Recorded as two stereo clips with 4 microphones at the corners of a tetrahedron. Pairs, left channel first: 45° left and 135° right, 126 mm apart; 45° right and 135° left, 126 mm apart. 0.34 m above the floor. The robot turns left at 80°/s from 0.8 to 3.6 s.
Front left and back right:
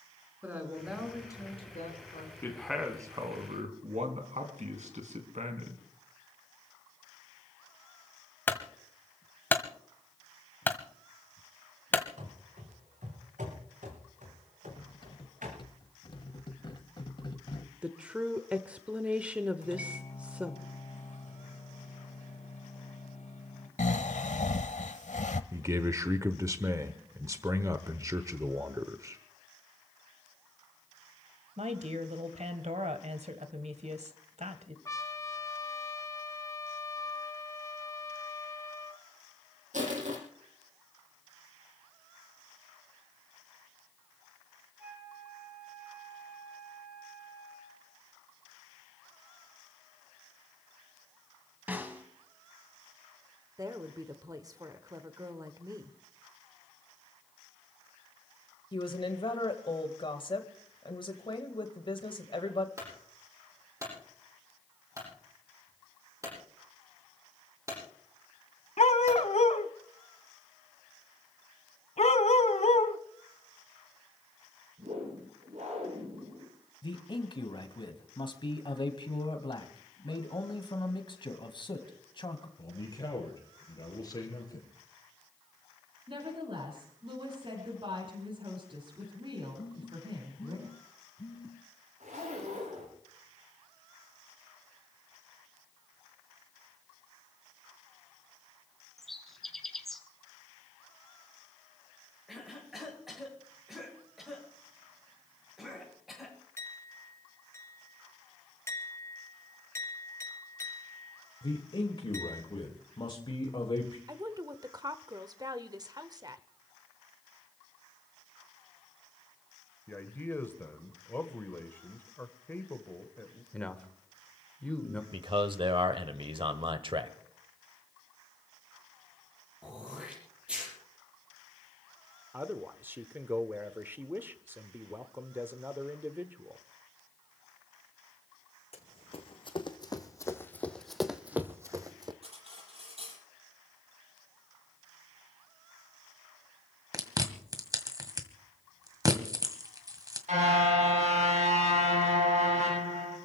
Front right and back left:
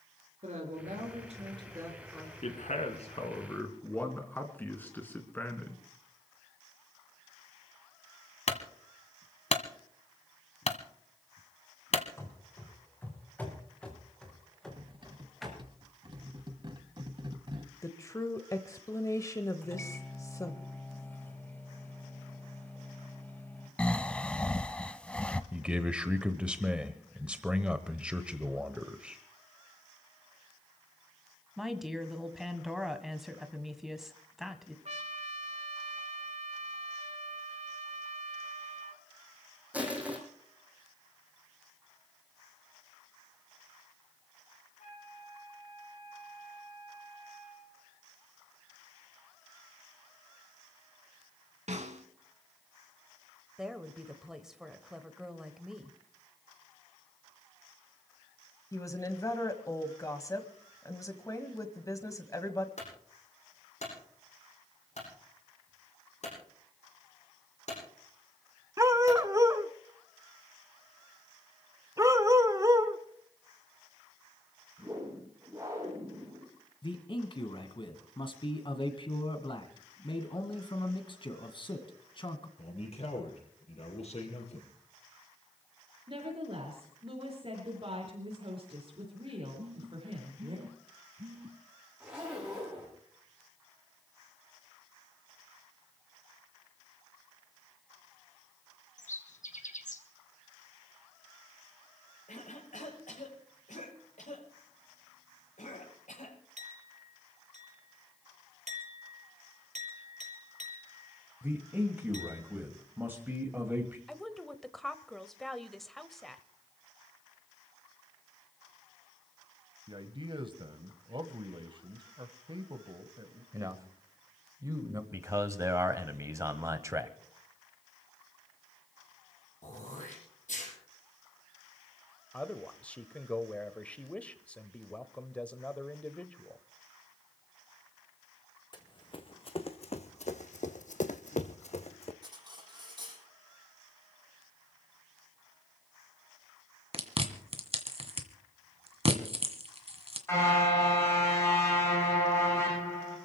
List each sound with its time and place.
0.4 s a woman speaking: 150° left, 5 m; by 2.3 s 25° left, 5 m
2.4 s a man speaking: 25° right, 3 m; by 5.8 s 120° right, 3 m
8.5 s a clunk: 30° right, 1.5 m
12.2 s running footsteps: 115° right, 5 m; by 15.6 s 135° right, 6.5 m
14.7 s cutlery clinking: 90° left, 1.3 m
17.8 s a woman speaking: 65° right, 1.0 m
19.6 s a microwave: 25° left, 4.5 m
23.8 s snoring: 35° left, 0.9 m
25.5 s a man speaking: 155° right, 1.1 m
31.6 s a woman speaking: 135° right, 1.8 m
34.9 s a trumpet: 110° left, 1.0 m
39.7 s crushing: 145° right, 4.5 m
44.8 s a flute: 65° right, 8 m
51.7 s a snare drum: 150° left, 1.9 m
53.6 s a woman speaking: 145° right, 1.2 m
58.7 s a woman speaking: 10° left, 1.9 m
62.8 s a clunk: 70° right, 9.5 m
68.8 s a dog barking: 70° left, 1.1 m
74.8 s a whoosh: 155° right, 8 m
76.8 s a man speaking: straight ahead, 2.5 m
82.6 s a man speaking: 15° right, 7 m
86.1 s a woman speaking: straight behind, 5.5 m
89.6 s a phone buzzing: 100° left, 2.5 m
92.0 s a zipper: 140° right, 9.5 m
99.0 s a bird: 45° right, 1.7 m
102.3 s a cough: 50° right, 7.5 m
106.6 s a clink: 115° left, 5 m
111.4 s a man speaking: 70° left, 2.0 m
114.1 s a woman speaking: 130° right, 1.0 m
119.9 s a man speaking: 115° left, 1.5 m
123.5 s a man speaking: 115° left, 1.4 m
125.1 s a man speaking: 165° right, 1.3 m
129.6 s throat clearing: 55° right, 6 m
132.3 s a man speaking: 100° right, 0.8 m
138.7 s running footsteps: 10° left, 1.7 m; by 142.1 s 80° right, 1.2 m
142.2 s cutlery clinking: 170° right, 7 m
146.9 s chewing: 165° left, 1.8 m
150.3 s a car horn: 115° right, 9 m